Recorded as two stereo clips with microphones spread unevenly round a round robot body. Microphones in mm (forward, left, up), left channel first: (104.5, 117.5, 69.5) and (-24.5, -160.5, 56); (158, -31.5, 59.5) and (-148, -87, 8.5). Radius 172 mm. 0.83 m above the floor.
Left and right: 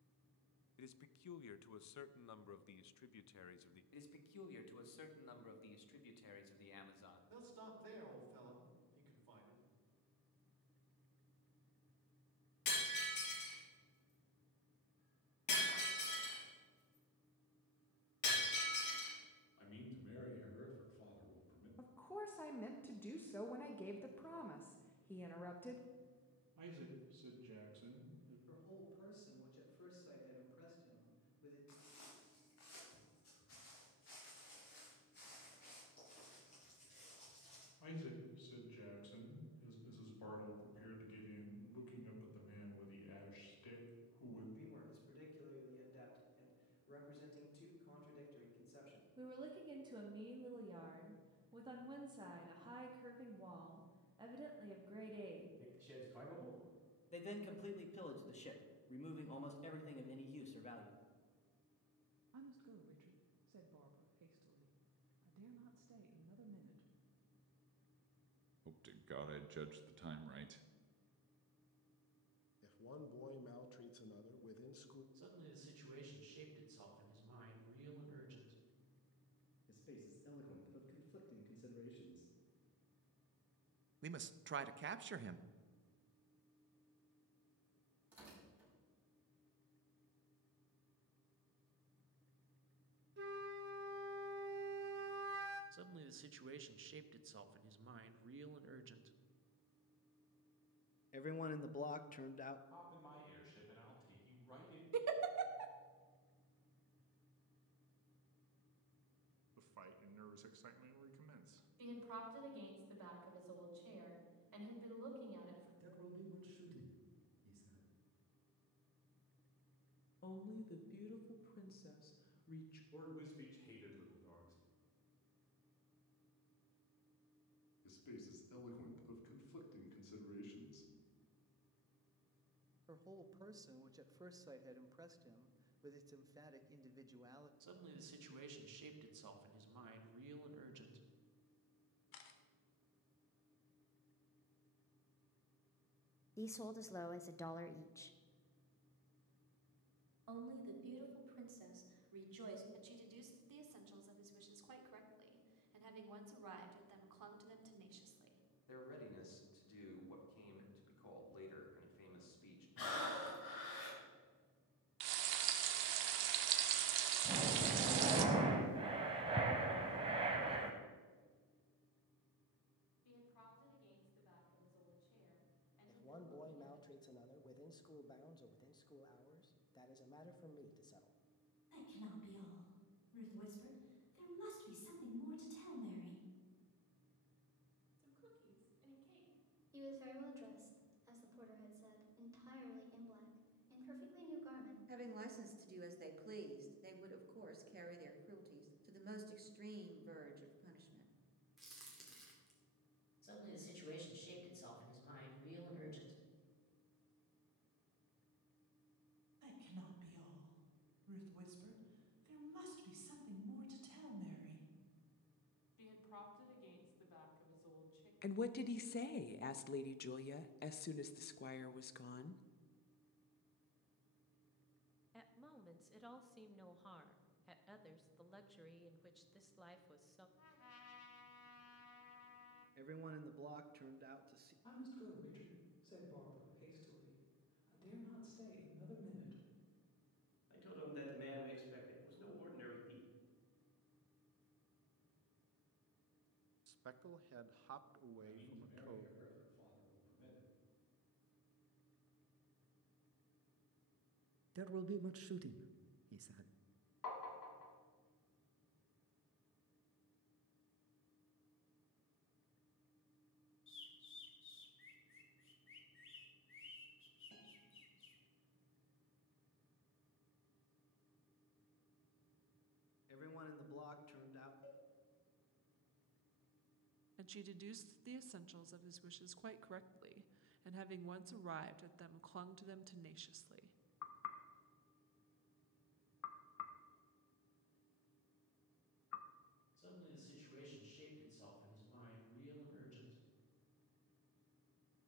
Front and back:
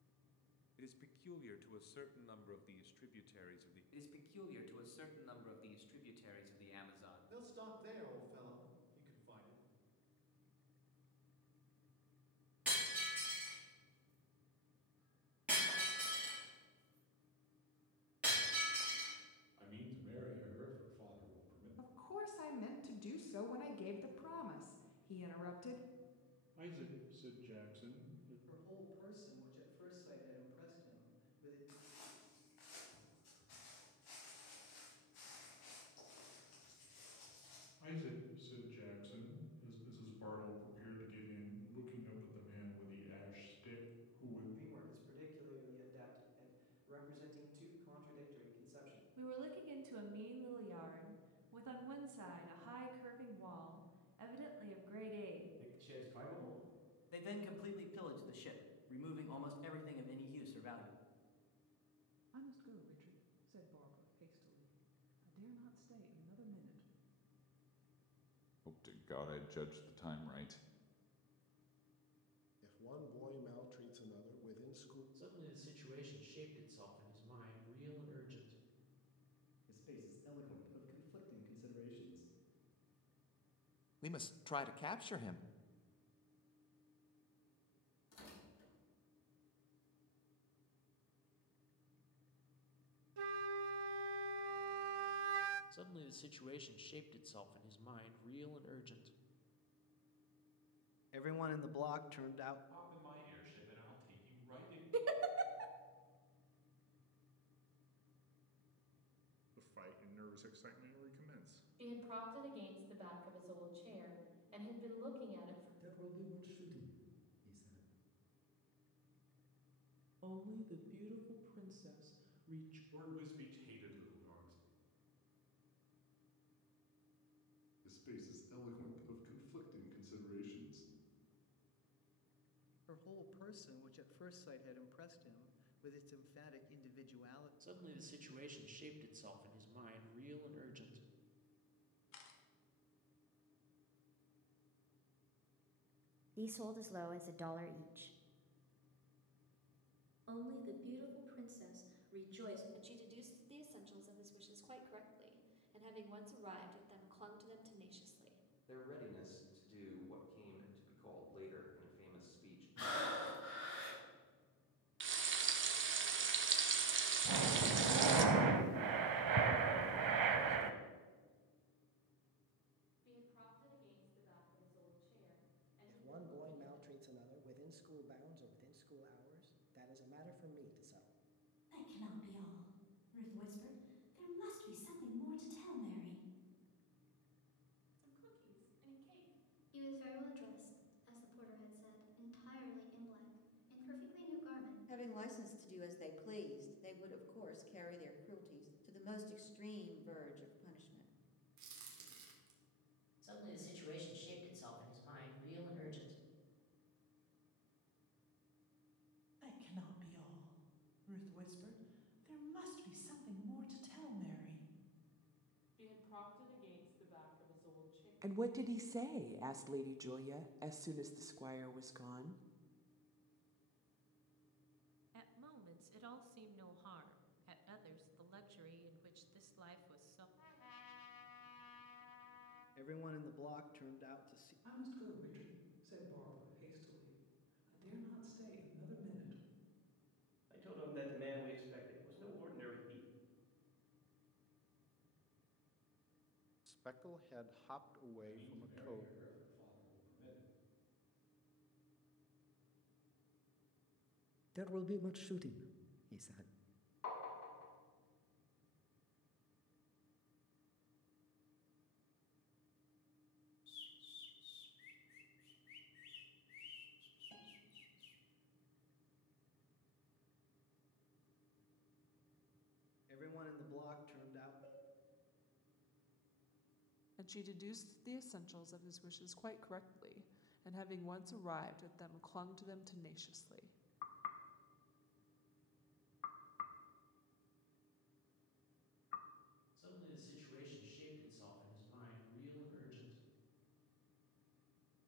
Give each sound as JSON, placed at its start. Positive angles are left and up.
{"t": 0.8, "sound": "a man speaking", "azimuth_deg": 70, "distance_m": 0.6}
{"t": 3.9, "sound": "a man speaking", "azimuth_deg": 60, "distance_m": 1.5}
{"t": 7.3, "sound": "a man speaking", "azimuth_deg": -115, "distance_m": 3.5}
{"t": 12.7, "sound": "breaking glass", "azimuth_deg": 105, "distance_m": 5.5}
{"t": 19.6, "sound": "a man speaking", "azimuth_deg": 115, "distance_m": 3.0}
{"t": 21.8, "sound": "a woman speaking", "azimuth_deg": -20, "distance_m": 1.2}
{"t": 26.6, "sound": "a man speaking", "azimuth_deg": -110, "distance_m": 1.8}
{"t": 28.5, "sound": "a man speaking", "azimuth_deg": 35, "distance_m": 3.5}
{"t": 31.7, "sound": "footsteps", "azimuth_deg": 30, "distance_m": 5.5}
{"t": 37.8, "sound": "a man speaking", "azimuth_deg": 60, "distance_m": 4.5}
{"t": 44.5, "sound": "a man speaking", "azimuth_deg": 125, "distance_m": 4.0}
{"t": 49.2, "sound": "a woman speaking", "azimuth_deg": 170, "distance_m": 1.2}
{"t": 55.6, "sound": "a man speaking", "azimuth_deg": 160, "distance_m": 5.0}
{"t": 57.1, "sound": "a man speaking", "azimuth_deg": -5, "distance_m": 1.9}
{"t": 62.3, "sound": "a woman speaking", "azimuth_deg": -140, "distance_m": 1.0}
{"t": 68.7, "sound": "a man speaking", "azimuth_deg": -75, "distance_m": 0.6}
{"t": 72.6, "sound": "a man speaking", "azimuth_deg": 50, "distance_m": 1.2}
{"t": 75.1, "sound": "a man speaking", "azimuth_deg": -105, "distance_m": 2.5}
{"t": 79.7, "sound": "a man speaking", "azimuth_deg": 15, "distance_m": 1.7}
{"t": 84.0, "sound": "a man speaking", "azimuth_deg": -70, "distance_m": 0.7}
{"t": 88.1, "sound": "tearing paper", "azimuth_deg": -30, "distance_m": 6.5}
{"t": 93.2, "sound": "a flute", "azimuth_deg": -175, "distance_m": 0.6}
{"t": 95.7, "sound": "a man speaking", "azimuth_deg": -65, "distance_m": 0.9}
{"t": 101.1, "sound": "a man speaking", "azimuth_deg": 0, "distance_m": 0.7}
{"t": 102.7, "sound": "a man speaking", "azimuth_deg": 145, "distance_m": 4.5}
{"t": 104.9, "sound": "a giggle", "azimuth_deg": -135, "distance_m": 1.1}
{"t": 109.6, "sound": "a man speaking", "azimuth_deg": -120, "distance_m": 1.0}
{"t": 111.8, "sound": "a woman speaking", "azimuth_deg": -100, "distance_m": 4.5}
{"t": 115.8, "sound": "a man speaking", "azimuth_deg": -110, "distance_m": 4.0}
{"t": 120.2, "sound": "a woman speaking", "azimuth_deg": 125, "distance_m": 0.9}
{"t": 122.9, "sound": "a man speaking", "azimuth_deg": 145, "distance_m": 3.0}
{"t": 127.8, "sound": "a man speaking", "azimuth_deg": 55, "distance_m": 2.5}
{"t": 132.9, "sound": "a man speaking", "azimuth_deg": -40, "distance_m": 0.9}
{"t": 137.6, "sound": "a man speaking", "azimuth_deg": -110, "distance_m": 1.8}
{"t": 142.1, "sound": "a camera shutter", "azimuth_deg": 55, "distance_m": 1.4}
{"t": 146.4, "sound": "a woman speaking", "azimuth_deg": 140, "distance_m": 0.6}
{"t": 150.3, "sound": "a woman speaking", "azimuth_deg": -120, "distance_m": 2.5}
{"t": 152.7, "sound": "a woman speaking", "azimuth_deg": -100, "distance_m": 2.0}
{"t": 158.7, "sound": "a man speaking", "azimuth_deg": 85, "distance_m": 2.5}
{"t": 162.8, "sound": "breathing", "azimuth_deg": 60, "distance_m": 4.5}
{"t": 165.0, "sound": "frying", "azimuth_deg": -115, "distance_m": 1.0}
{"t": 167.2, "sound": "breathing", "azimuth_deg": 170, "distance_m": 0.9}
{"t": 173.1, "sound": "a woman speaking", "azimuth_deg": 75, "distance_m": 2.5}
{"t": 175.9, "sound": "a man speaking", "azimuth_deg": 140, "distance_m": 0.9}
{"t": 181.7, "sound": "a woman speaking", "azimuth_deg": 35, "distance_m": 6.0}
{"t": 188.0, "sound": "a woman speaking", "azimuth_deg": 170, "distance_m": 4.0}
{"t": 189.7, "sound": "a woman speaking", "azimuth_deg": -35, "distance_m": 4.0}
{"t": 194.9, "sound": "a woman speaking", "azimuth_deg": -60, "distance_m": 1.8}
{"t": 201.6, "sound": "a crack", "azimuth_deg": 155, "distance_m": 2.5}
{"t": 203.2, "sound": "a man speaking", "azimuth_deg": 5, "distance_m": 6.0}
{"t": 209.4, "sound": "a woman speaking", "azimuth_deg": -85, "distance_m": 4.0}
{"t": 215.8, "sound": "a woman speaking", "azimuth_deg": 85, "distance_m": 2.5}
{"t": 218.2, "sound": "a woman speaking", "azimuth_deg": 120, "distance_m": 0.6}
{"t": 225.1, "sound": "a woman speaking", "azimuth_deg": 155, "distance_m": 0.9}
{"t": 230.4, "sound": "a trumpet", "azimuth_deg": 30, "distance_m": 1.4}
{"t": 232.8, "sound": "a man speaking", "azimuth_deg": -60, "distance_m": 0.7}
{"t": 234.6, "sound": "a woman speaking", "azimuth_deg": 140, "distance_m": 4.5}
{"t": 240.5, "sound": "a man speaking", "azimuth_deg": 110, "distance_m": 4.0}
{"t": 246.7, "sound": "a man speaking", "azimuth_deg": -85, "distance_m": 0.7}
{"t": 248.2, "sound": "a man speaking", "azimuth_deg": 45, "distance_m": 5.5}
{"t": 254.6, "sound": "a man speaking", "azimuth_deg": -90, "distance_m": 0.8}
{"t": 257.0, "sound": "tapping", "azimuth_deg": 55, "distance_m": 2.5}
{"t": 263.7, "sound": "a bird", "azimuth_deg": 15, "distance_m": 1.7}
{"t": 267.3, "sound": "a guitar", "azimuth_deg": -170, "distance_m": 2.5}
{"t": 273.1, "sound": "a man speaking", "azimuth_deg": 70, "distance_m": 1.3}
{"t": 274.6, "sound": "a cowbell", "azimuth_deg": 105, "distance_m": 2.5}
{"t": 277.2, "sound": "a woman speaking", "azimuth_deg": -75, "distance_m": 0.6}
{"t": 284.0, "sound": "knocking", "azimuth_deg": 30, "distance_m": 1.1}
{"t": 289.8, "sound": "a man speaking", "azimuth_deg": 0, "distance_m": 5.0}